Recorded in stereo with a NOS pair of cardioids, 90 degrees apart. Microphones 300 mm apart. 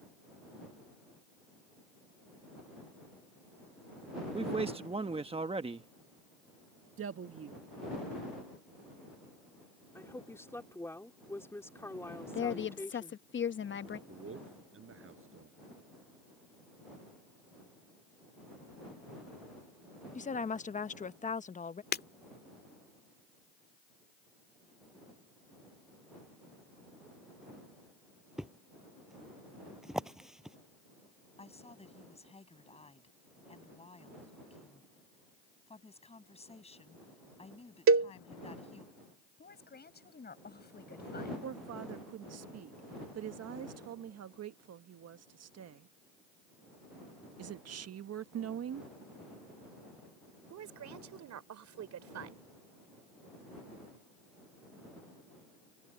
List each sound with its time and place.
4.3 s a man speaking: 20° right
7.0 s a woman speaking: 45° right
9.9 s a woman speaking: 10° left
12.3 s a woman speaking: 40° left
14.1 s a man speaking: 45° right
20.1 s a woman speaking: 25° left
21.9 s breaking glass: 35° left
28.4 s a thud: straight ahead
31.4 s a woman speaking: 20° left
37.9 s a cowbell: 50° right
39.4 s a woman speaking: 35° left
41.4 s a woman speaking: 60° right
47.4 s a woman speaking: 55° right
50.5 s a woman speaking: 65° right